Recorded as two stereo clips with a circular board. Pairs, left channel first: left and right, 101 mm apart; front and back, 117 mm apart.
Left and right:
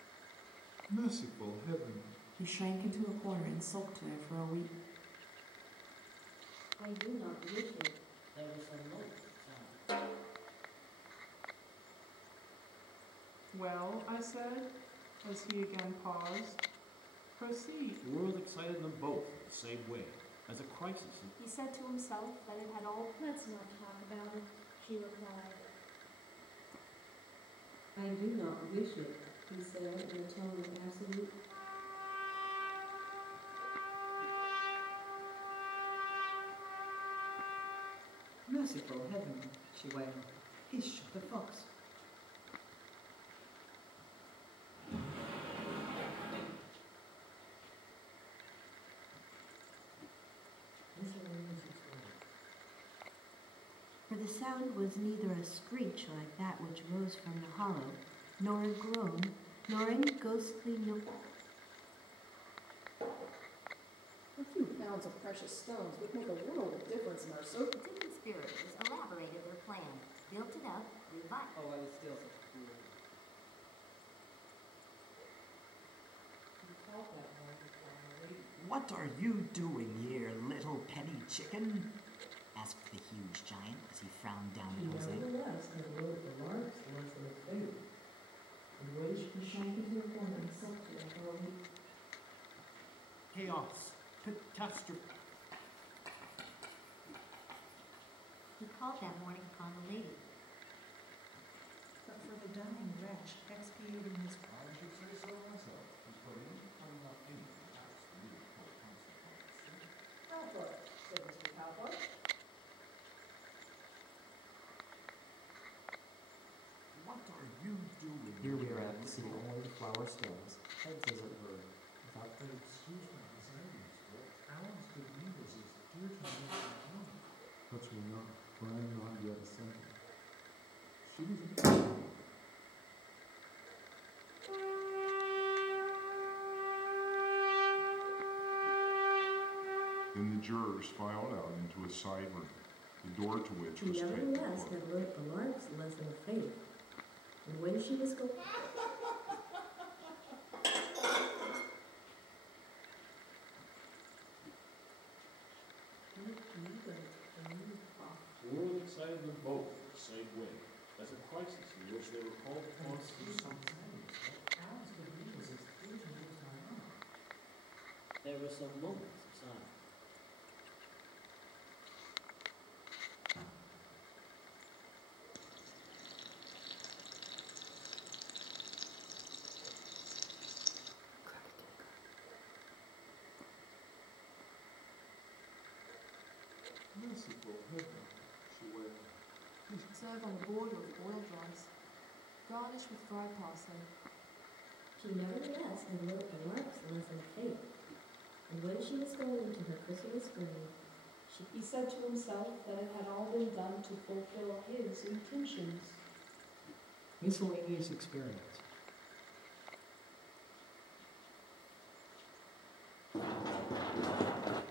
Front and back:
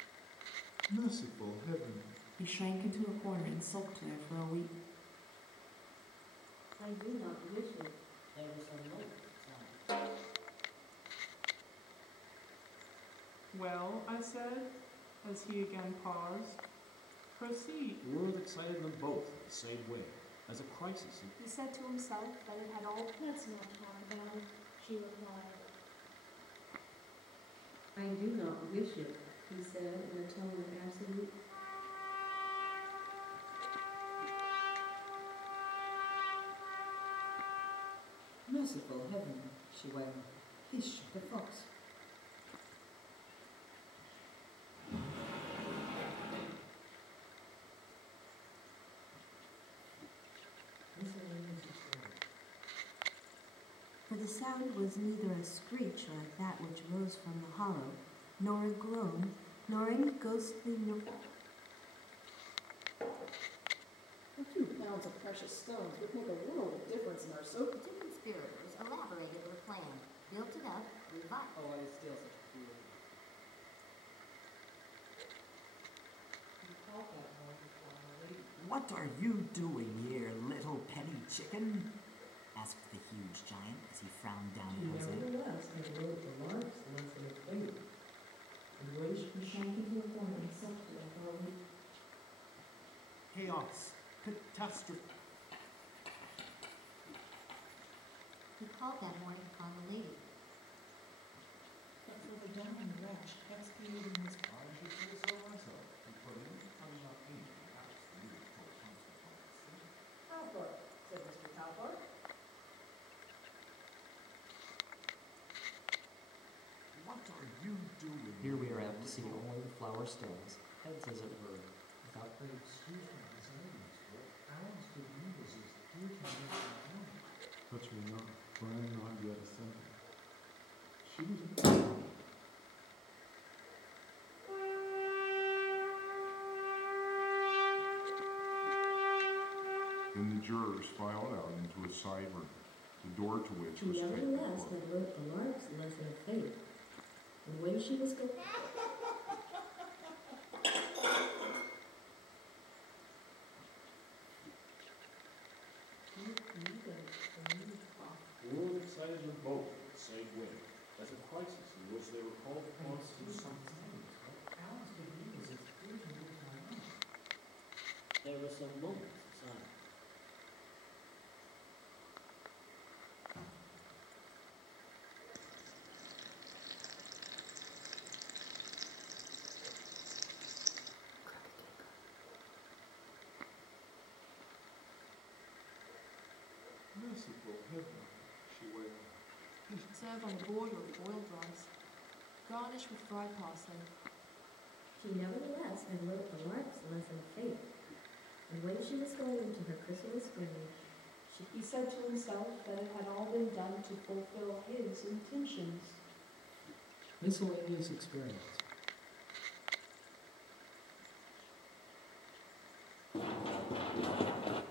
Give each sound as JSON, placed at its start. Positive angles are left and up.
{"t": 0.9, "sound": "a man speaking", "azimuth_deg": 10, "distance_m": 1.5}
{"t": 2.4, "sound": "a woman speaking", "azimuth_deg": -55, "distance_m": 1.8}
{"t": 6.8, "sound": "a woman speaking", "azimuth_deg": -130, "distance_m": 5.0}
{"t": 8.3, "sound": "a man speaking", "azimuth_deg": -85, "distance_m": 6.0}
{"t": 9.9, "sound": "a snare drum", "azimuth_deg": 50, "distance_m": 2.5}
{"t": 13.5, "sound": "a woman speaking", "azimuth_deg": -55, "distance_m": 1.5}
{"t": 18.0, "sound": "a man speaking", "azimuth_deg": -30, "distance_m": 1.3}
{"t": 21.4, "sound": "a woman speaking", "azimuth_deg": 135, "distance_m": 1.2}
{"t": 23.2, "sound": "a woman speaking", "azimuth_deg": 20, "distance_m": 3.0}
{"t": 28.0, "sound": "a woman speaking", "azimuth_deg": -95, "distance_m": 3.0}
{"t": 31.5, "sound": "a trumpet", "azimuth_deg": -140, "distance_m": 6.0}
{"t": 38.5, "sound": "a man speaking", "azimuth_deg": -15, "distance_m": 2.0}
{"t": 44.7, "sound": "a sliding door", "azimuth_deg": -125, "distance_m": 7.0}
{"t": 51.0, "sound": "a man speaking", "azimuth_deg": -150, "distance_m": 5.0}
{"t": 54.1, "sound": "a woman speaking", "azimuth_deg": -25, "distance_m": 1.1}
{"t": 61.1, "sound": "a clink", "azimuth_deg": -80, "distance_m": 1.7}
{"t": 64.4, "sound": "a woman speaking", "azimuth_deg": -5, "distance_m": 3.5}
{"t": 67.8, "sound": "a woman speaking", "azimuth_deg": 40, "distance_m": 1.4}
{"t": 71.5, "sound": "a man speaking", "azimuth_deg": -10, "distance_m": 4.0}
{"t": 76.6, "sound": "a woman speaking", "azimuth_deg": -135, "distance_m": 3.5}
{"t": 78.6, "sound": "a man speaking", "azimuth_deg": -25, "distance_m": 1.0}
{"t": 84.7, "sound": "a woman speaking", "azimuth_deg": -135, "distance_m": 6.5}
{"t": 89.3, "sound": "a woman speaking", "azimuth_deg": -130, "distance_m": 4.5}
{"t": 93.3, "sound": "a man speaking", "azimuth_deg": 40, "distance_m": 1.1}
{"t": 95.1, "sound": "writing", "azimuth_deg": -35, "distance_m": 3.5}
{"t": 98.6, "sound": "a woman speaking", "azimuth_deg": 150, "distance_m": 1.6}
{"t": 102.1, "sound": "a woman speaking", "azimuth_deg": 5, "distance_m": 3.0}
{"t": 104.5, "sound": "a man speaking", "azimuth_deg": -80, "distance_m": 5.5}
{"t": 110.3, "sound": "a woman speaking", "azimuth_deg": -100, "distance_m": 6.5}
{"t": 116.9, "sound": "a man speaking", "azimuth_deg": -85, "distance_m": 1.0}
{"t": 118.4, "sound": "a man speaking", "azimuth_deg": 85, "distance_m": 1.4}
{"t": 122.3, "sound": "a man speaking", "azimuth_deg": -150, "distance_m": 2.5}
{"t": 126.2, "sound": "crushing", "azimuth_deg": -120, "distance_m": 6.0}
{"t": 127.7, "sound": "a man speaking", "azimuth_deg": -110, "distance_m": 1.4}
{"t": 131.6, "sound": "a door slam", "azimuth_deg": -35, "distance_m": 2.0}
{"t": 134.5, "sound": "a trumpet", "azimuth_deg": -120, "distance_m": 6.5}
{"t": 140.1, "sound": "a man speaking", "azimuth_deg": 25, "distance_m": 1.0}
{"t": 143.8, "sound": "a woman speaking", "azimuth_deg": -30, "distance_m": 2.0}
{"t": 148.4, "sound": "laughter", "azimuth_deg": -100, "distance_m": 3.5}
{"t": 150.5, "sound": "dishes clattering", "azimuth_deg": -145, "distance_m": 3.0}
{"t": 156.1, "sound": "a woman speaking", "azimuth_deg": -80, "distance_m": 4.5}
{"t": 158.4, "sound": "a man speaking", "azimuth_deg": -120, "distance_m": 4.5}
{"t": 162.7, "sound": "a man speaking", "azimuth_deg": -100, "distance_m": 6.5}
{"t": 168.2, "sound": "a man speaking", "azimuth_deg": 5, "distance_m": 4.0}
{"t": 173.3, "sound": "knocking", "azimuth_deg": -100, "distance_m": 4.0}
{"t": 175.3, "sound": "frying", "azimuth_deg": 120, "distance_m": 0.5}
{"t": 181.0, "sound": "whispering", "azimuth_deg": -50, "distance_m": 1.6}
{"t": 186.9, "sound": "a man speaking", "azimuth_deg": 75, "distance_m": 2.0}
{"t": 189.9, "sound": "a woman speaking", "azimuth_deg": -95, "distance_m": 1.3}
{"t": 195.0, "sound": "a woman speaking", "azimuth_deg": -65, "distance_m": 3.0}
{"t": 201.5, "sound": "a woman speaking", "azimuth_deg": -75, "distance_m": 4.0}
{"t": 207.2, "sound": "a man speaking", "azimuth_deg": 10, "distance_m": 1.5}
{"t": 213.1, "sound": "running footsteps", "azimuth_deg": 40, "distance_m": 2.0}